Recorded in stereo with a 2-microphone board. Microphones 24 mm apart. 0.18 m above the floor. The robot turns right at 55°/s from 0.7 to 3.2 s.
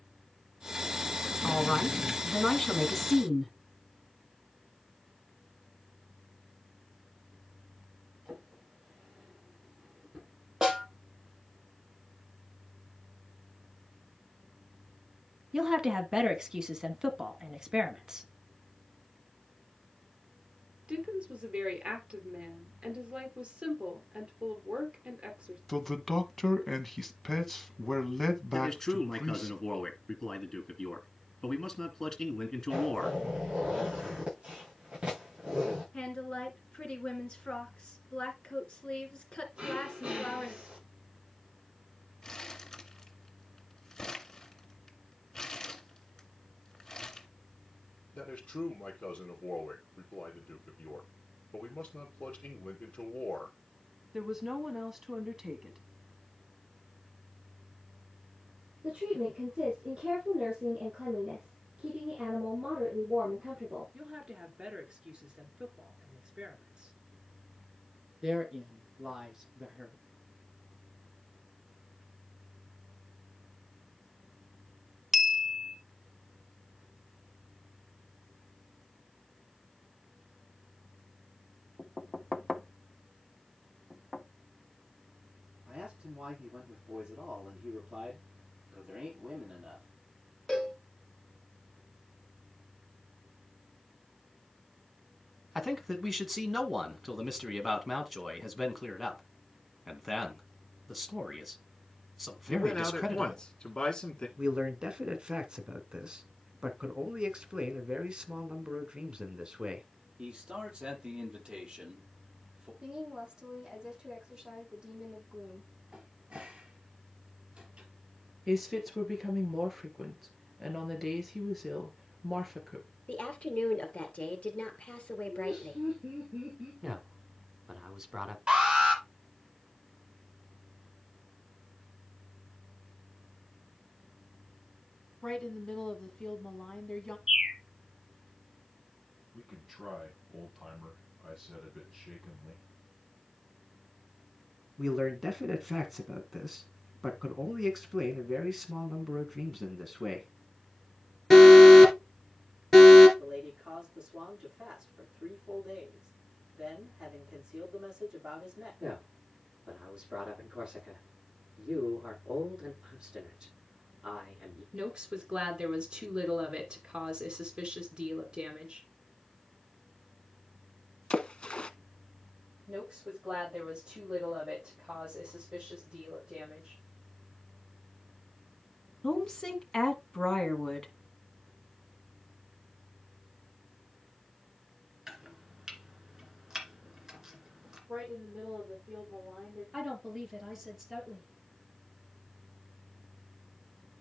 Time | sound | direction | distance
1.4 | a woman speaking | 80° left | 1.5 m
8.2 | a drawer | 45° right (ahead or behind) | 7 m
10.6 | a snare drum | 20° right (ahead or behind) | 6 m
15.5 | a woman speaking | 30° right (ahead or behind) | 1.2 m
20.9 | a woman speaking | 50° right (ahead or behind) | 3 m
25.7 | a man speaking | 10° left (ahead or behind) | 1.3 m
28.5 | a man speaking | 20° left (ahead or behind) | 2 m
32.7 | a zipper | 50° right (ahead or behind) | 8 m
35.9 | a woman speaking | 45° left (ahead or behind) | 2.5 m
39.6 | throat clearing | 45° right (ahead or behind) | 7 m
42.2 | crumpling | 25° left (ahead or behind) | 2 m
48.1 | a man speaking | 60° left (ahead or behind) | 3.5 m
54.1 | a woman speaking | 20° right (ahead or behind) | 1.1 m
58.8 | a woman speaking | 60° right (ahead or behind) | 5 m
63.9 | a woman speaking | 40° right (ahead or behind) | 3 m
68.2 | a man speaking | 25° right (ahead or behind) | 2.5 m
75.1 | a clink | 15° right (ahead or behind) | 0.6 m
81.8 | knocking | 5° left (ahead or behind) | 0.7 m
85.7 | a man speaking | 35° right (ahead or behind) | 5.5 m
90.5 | a cowbell | 10° left (ahead or behind) | 3.5 m
95.5 | a man speaking | 5° right (ahead or behind) | 1.8 m
102.5 | a man speaking | 30° left (ahead or behind) | 1.7 m
104.4 | a man speaking | 45° right (ahead or behind) | 1.4 m
110.2 | a man speaking | 40° right (ahead or behind) | 4.5 m
112.8 | a woman speaking | 35° right (ahead or behind) | 6.5 m
115.9 | a cupboard door | 45° right (ahead or behind) | 3 m
118.5 | a woman speaking | centre (ahead or behind) | 2.5 m
123.1 | a woman speaking | 70° left (ahead or behind) | 2.5 m
125.3 | laughter | 50° right (ahead or behind) | 5 m
126.8 | a man speaking | 30° right (ahead or behind) | 1.3 m
128.5 | an alarm | 45° right (ahead or behind) | 6.5 m
135.2 | a woman speaking | 30° left (ahead or behind) | 1.4 m
137.3 | a bird | 40° right (ahead or behind) | 1.7 m
139.3 | a man speaking | 5° right (ahead or behind) | 4.5 m
144.8 | a man speaking | centre (ahead or behind) | 1.8 m
151.3 | an alarm | 10° left (ahead or behind) | 3 m
153.2 | a man speaking | 35° right (ahead or behind) | 7.5 m
158.8 | a man speaking | 35° right (ahead or behind) | 7.5 m
164.7 | a woman speaking | 40° right (ahead or behind) | 2 m
171.1 | a splash | 45° left (ahead or behind) | 0.7 m
172.7 | a woman speaking | 50° right (ahead or behind) | 7.5 m
179.0 | a woman speaking | 30° left (ahead or behind) | 1.2 m
185.1 | chopping | 20° right (ahead or behind) | 2.5 m
187.9 | a woman speaking | 45° right (ahead or behind) | 6 m
189.7 | a woman speaking | 15° right (ahead or behind) | 4.5 m